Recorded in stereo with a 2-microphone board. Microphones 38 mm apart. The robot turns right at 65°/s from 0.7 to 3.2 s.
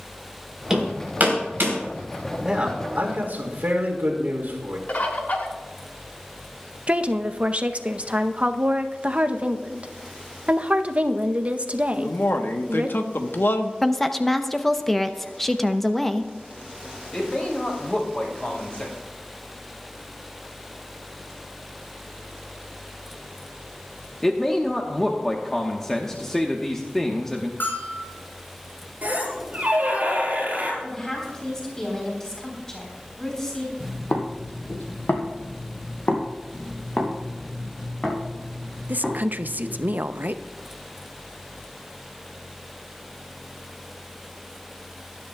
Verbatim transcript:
Now, I've got some fairly good news for you. Drayton, before Shakespeare's time, called Warwick the heart of England. And the heart of England it is today. In the morning, they Rid took the blood... From such masterful spirits, she turns away. It may not look like common sense. It may not look like common sense to say that these things have been... With a half-pleased feeling of discomfiture, Ruth seated... This country suits me all right.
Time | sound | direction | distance
0.7 | hammering | 20° right (ahead or behind) | 4 m
2.4 | a man speaking | 160° right | 1.9 m
4.9 | a bird | 50° left (ahead or behind) | 1.5 m
6.9 | a woman speaking | 35° right (ahead or behind) | 0.7 m
11.9 | a man speaking | 75° left (ahead or behind) | 1.1 m
13.8 | a woman speaking | 10° left (ahead or behind) | 0.8 m
17.1 | a man speaking | 35° left (ahead or behind) | 4.5 m
24.2 | a man speaking | 10° left (ahead or behind) | 1.0 m
27.6 | a bell | 75° left (ahead or behind) | 5 m
29.0 | a squeak | 50° right (ahead or behind) | 6.5 m
30.8 | a woman speaking | 15° left (ahead or behind) | 3.5 m
33.8 | footsteps | 55° left (ahead or behind) | 2 m
38.9 | a woman speaking | 55° right (ahead or behind) | 0.6 m